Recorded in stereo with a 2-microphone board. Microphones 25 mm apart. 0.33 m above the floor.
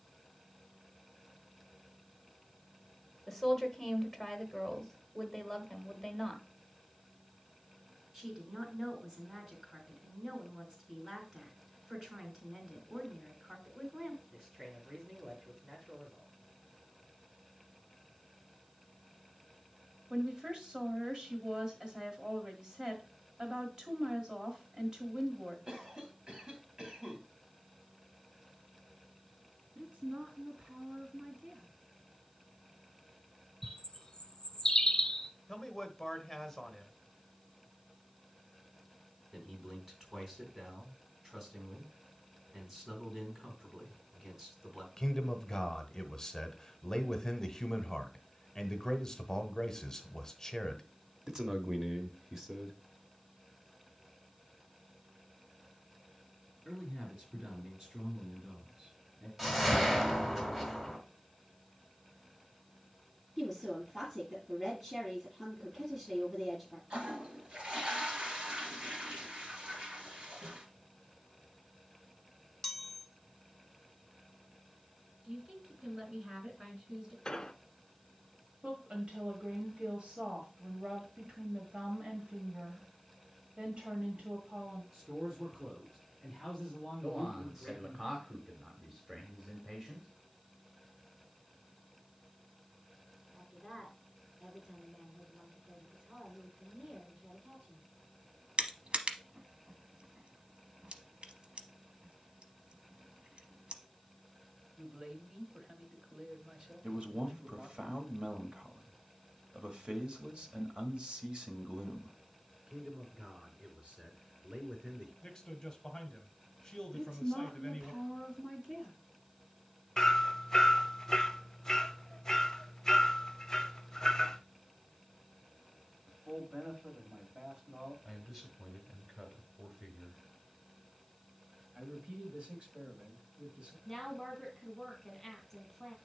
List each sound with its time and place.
3.3 s a woman speaking: centre (ahead or behind), 1.3 m
8.1 s a woman speaking: 20° right (ahead or behind), 3 m
14.3 s a man speaking: 35° right (ahead or behind), 2 m
20.1 s a woman speaking: 30° right (ahead or behind), 1.8 m
25.7 s a cough: 35° right (ahead or behind), 2.5 m
29.8 s a woman speaking: 45° right (ahead or behind), 3.5 m
33.6 s a bird: 30° left (ahead or behind), 0.7 m
35.5 s a man speaking: 5° left (ahead or behind), 1.4 m
39.3 s a man speaking: 20° right (ahead or behind), 3 m
45.0 s a man speaking: 25° left (ahead or behind), 0.9 m
51.3 s a man speaking: 20° right (ahead or behind), 0.9 m
56.6 s a man speaking: 30° right (ahead or behind), 4 m
59.4 s a whoosh: 10° right (ahead or behind), 1.7 m
63.4 s a woman speaking: 5° right (ahead or behind), 5.5 m
66.9 s a toilet flushing: 45° right (ahead or behind), 2 m
72.6 s a chime: 5° left (ahead or behind), 1.0 m
75.2 s a woman speaking: 40° right (ahead or behind), 3 m
77.2 s an explosion: 30° left (ahead or behind), 0.5 m
78.6 s a woman speaking: 45° right (ahead or behind), 1.7 m
84.9 s a man speaking: 25° right (ahead or behind), 4.5 m
87.0 s a man speaking: 10° right (ahead or behind), 1.3 m
93.3 s a woman speaking: 25° right (ahead or behind), 4 m
98.6 s crushing: 50° right (ahead or behind), 0.7 m
104.8 s a man speaking: 35° right (ahead or behind), 1.6 m
106.8 s a man speaking: 40° right (ahead or behind), 1.2 m
112.7 s a man speaking: 35° right (ahead or behind), 3.5 m
115.2 s a man speaking: 15° left (ahead or behind), 1.2 m
116.9 s a woman speaking: 35° right (ahead or behind), 3 m
120.0 s hammering: 20° left (ahead or behind), 0.5 m
126.1 s a man speaking: 30° right (ahead or behind), 2 m
128.0 s a man speaking: 15° right (ahead or behind), 1.9 m
131.8 s a man speaking: 50° right (ahead or behind), 2 m
133.8 s a woman speaking: 15° left (ahead or behind), 3 m